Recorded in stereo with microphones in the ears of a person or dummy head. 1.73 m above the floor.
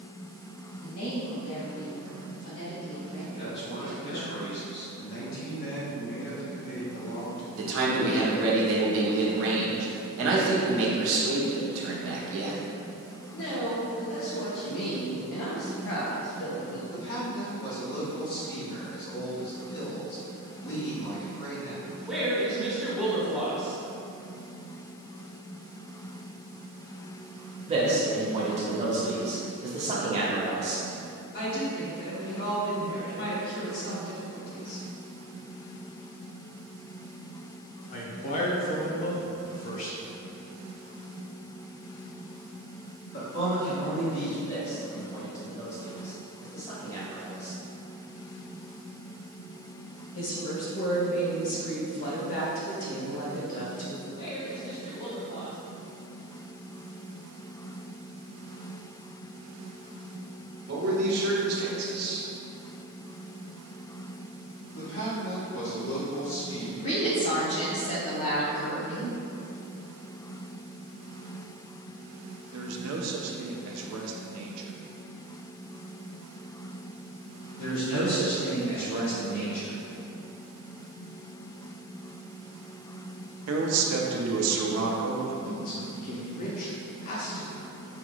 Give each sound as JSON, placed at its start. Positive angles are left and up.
{"t": 0.8, "sound": "a woman speaking", "side_deg": 85, "distance_m": 1.6}
{"t": 3.4, "sound": "a man speaking", "side_deg": 35, "distance_m": 1.8}
{"t": 5.0, "sound": "a man speaking", "side_deg": 65, "distance_m": 1.2}
{"t": 7.6, "sound": "a man speaking", "side_deg": -65, "distance_m": 0.9}
{"t": 13.3, "sound": "a woman speaking", "side_deg": 55, "distance_m": 0.7}
{"t": 16.9, "sound": "a man speaking", "side_deg": 55, "distance_m": 1.7}
{"t": 22.1, "sound": "a woman speaking", "side_deg": -5, "distance_m": 0.9}
{"t": 27.7, "sound": "a man speaking", "side_deg": -30, "distance_m": 0.8}
{"t": 31.3, "sound": "a woman speaking", "side_deg": 55, "distance_m": 1.9}
{"t": 37.9, "sound": "a man speaking", "side_deg": 45, "distance_m": 0.6}
{"t": 43.1, "sound": "a man speaking", "side_deg": 65, "distance_m": 1.9}
{"t": 44.5, "sound": "a man speaking", "side_deg": 15, "distance_m": 1.2}
{"t": 50.1, "sound": "a woman speaking", "side_deg": 45, "distance_m": 0.8}
{"t": 54.1, "sound": "a woman speaking", "side_deg": 45, "distance_m": 1.9}
{"t": 60.7, "sound": "a man speaking", "side_deg": -55, "distance_m": 1.1}
{"t": 64.7, "sound": "a man speaking", "side_deg": 70, "distance_m": 1.6}
{"t": 66.8, "sound": "a woman speaking", "side_deg": 40, "distance_m": 0.9}
{"t": 72.5, "sound": "a man speaking", "side_deg": -80, "distance_m": 0.6}
{"t": 77.6, "sound": "a man speaking", "side_deg": 80, "distance_m": 1.8}
{"t": 83.5, "sound": "a man speaking", "side_deg": -85, "distance_m": 0.6}
{"t": 85.4, "sound": "a woman speaking", "side_deg": 45, "distance_m": 0.6}